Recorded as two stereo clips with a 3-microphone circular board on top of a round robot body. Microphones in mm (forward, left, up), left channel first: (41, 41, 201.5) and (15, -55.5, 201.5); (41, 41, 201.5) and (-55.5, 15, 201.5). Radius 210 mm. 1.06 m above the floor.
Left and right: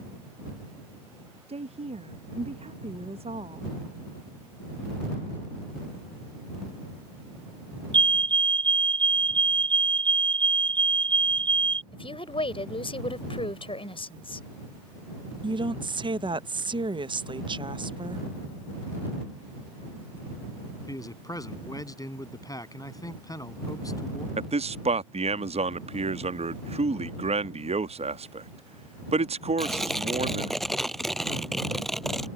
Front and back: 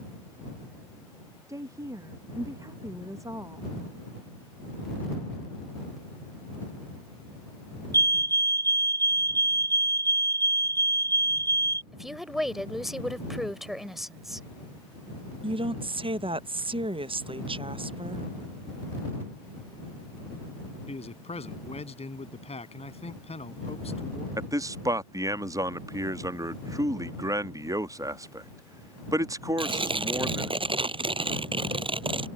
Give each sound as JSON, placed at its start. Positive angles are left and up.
{"t": 1.5, "sound": "a woman speaking", "azimuth_deg": -105}
{"t": 7.9, "sound": "a fire alarm", "azimuth_deg": -120}
{"t": 11.9, "sound": "a woman speaking", "azimuth_deg": 110}
{"t": 15.4, "sound": "a woman speaking", "azimuth_deg": -140}
{"t": 20.9, "sound": "a man speaking", "azimuth_deg": 20}
{"t": 24.4, "sound": "a man speaking", "azimuth_deg": -105}
{"t": 29.6, "sound": "tearing paper", "azimuth_deg": 165}